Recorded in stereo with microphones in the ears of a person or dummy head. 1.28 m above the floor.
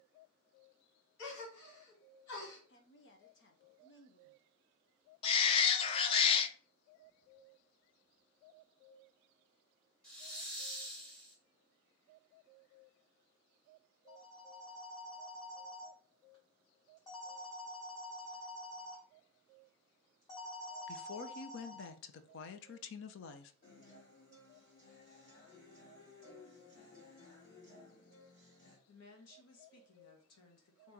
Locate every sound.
1.2 s a gasp: 80° left, 2 m
2.7 s a woman speaking: 55° left (ahead or behind), 0.8 m
5.2 s a shout: 35° left (ahead or behind), 0.6 m
10.0 s a hiss: 5° left (ahead or behind), 0.9 m
14.1 s a phone ringing: 15° left (ahead or behind), 1.5 m
20.9 s a woman speaking: 65° left (ahead or behind), 0.5 m
23.6 s a guitar: 45° left (ahead or behind), 2.0 m
28.9 s a woman speaking: 80° left, 1.2 m